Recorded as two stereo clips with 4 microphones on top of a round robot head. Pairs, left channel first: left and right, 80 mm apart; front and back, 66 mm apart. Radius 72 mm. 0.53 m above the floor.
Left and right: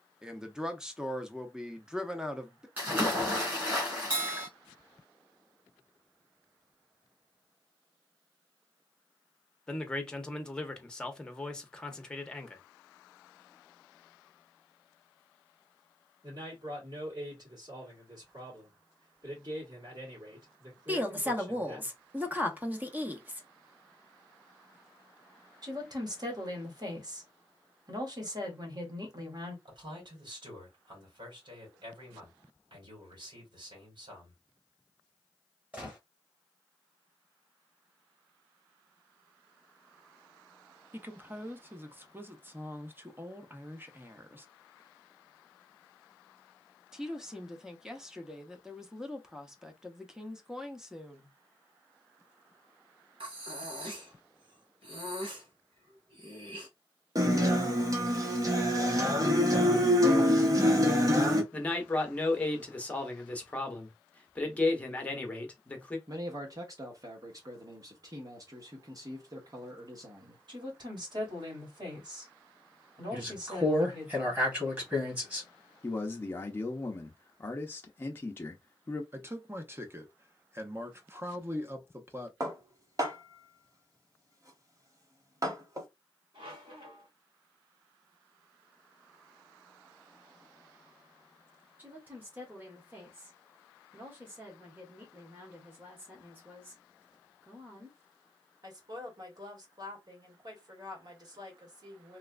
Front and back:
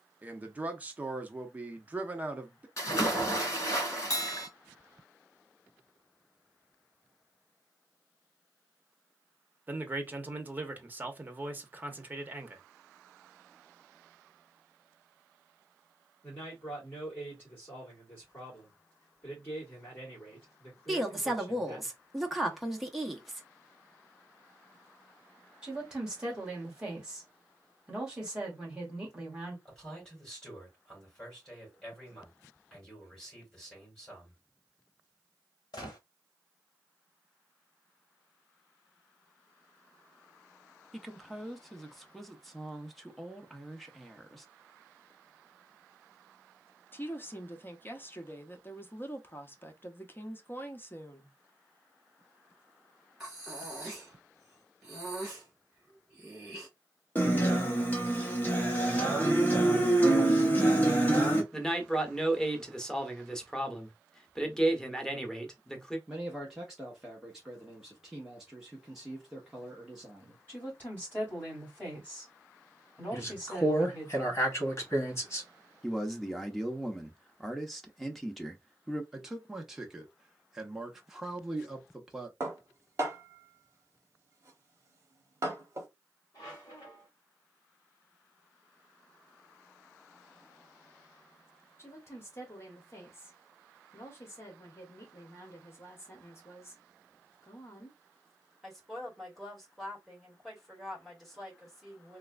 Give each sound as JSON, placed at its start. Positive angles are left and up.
{"t": 0.2, "sound": "a man speaking", "azimuth_deg": -160, "distance_m": 0.6}
{"t": 2.8, "sound": "a splash", "azimuth_deg": -25, "distance_m": 1.9}
{"t": 4.1, "sound": "a bell", "azimuth_deg": -35, "distance_m": 2.0}
{"t": 9.7, "sound": "a man speaking", "azimuth_deg": 160, "distance_m": 0.8}
{"t": 16.2, "sound": "a man speaking", "azimuth_deg": -60, "distance_m": 2.0}
{"t": 20.9, "sound": "a woman speaking", "azimuth_deg": -95, "distance_m": 0.9}
{"t": 25.6, "sound": "a woman speaking", "azimuth_deg": -105, "distance_m": 1.6}
{"t": 29.6, "sound": "a man speaking", "azimuth_deg": -80, "distance_m": 2.5}
{"t": 35.7, "sound": "a gunshot", "azimuth_deg": -15, "distance_m": 1.1}
{"t": 40.9, "sound": "a woman speaking", "azimuth_deg": -85, "distance_m": 0.7}
{"t": 46.9, "sound": "a woman speaking", "azimuth_deg": -10, "distance_m": 0.7}
{"t": 53.2, "sound": "breathing", "azimuth_deg": -90, "distance_m": 1.6}
{"t": 57.1, "sound": "a guitar", "azimuth_deg": -55, "distance_m": 0.9}
{"t": 61.5, "sound": "a man speaking", "azimuth_deg": 60, "distance_m": 1.1}
{"t": 66.1, "sound": "a man speaking", "azimuth_deg": -100, "distance_m": 1.0}
{"t": 70.5, "sound": "a woman speaking", "azimuth_deg": -65, "distance_m": 2.5}
{"t": 73.1, "sound": "a man speaking", "azimuth_deg": -25, "distance_m": 1.8}
{"t": 75.8, "sound": "a man speaking", "azimuth_deg": 85, "distance_m": 0.6}
{"t": 79.1, "sound": "a man speaking", "azimuth_deg": -105, "distance_m": 0.8}
{"t": 82.4, "sound": "dishes clattering", "azimuth_deg": -130, "distance_m": 1.3}
{"t": 86.3, "sound": "a squeak", "azimuth_deg": -55, "distance_m": 2.0}
{"t": 91.8, "sound": "a woman speaking", "azimuth_deg": -30, "distance_m": 1.4}
{"t": 98.6, "sound": "a woman speaking", "azimuth_deg": -90, "distance_m": 1.9}